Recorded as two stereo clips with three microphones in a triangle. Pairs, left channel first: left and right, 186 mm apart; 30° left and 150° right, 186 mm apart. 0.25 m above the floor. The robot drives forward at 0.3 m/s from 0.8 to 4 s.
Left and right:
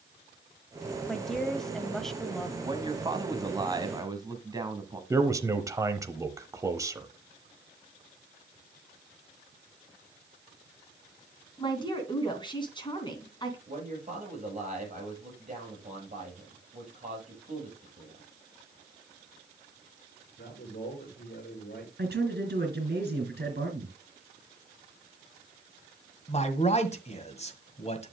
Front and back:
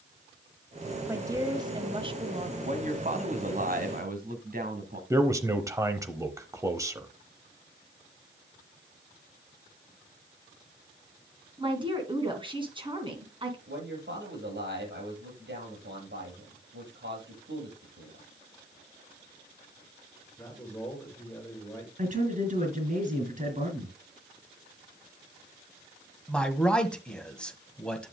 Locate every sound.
1.1 s a woman speaking: 175° left, 0.9 m
2.6 s a man speaking: 140° right, 1.5 m; by 5.0 s 155° right, 1.8 m
5.1 s a man speaking: 120° right, 0.9 m
11.6 s a woman speaking: 150° left, 3 m
13.7 s a man speaking: 140° right, 8 m
20.4 s a man speaking: 110° left, 4.5 m
22.0 s a man speaking: 105° right, 3 m
26.3 s a man speaking: 110° left, 1.6 m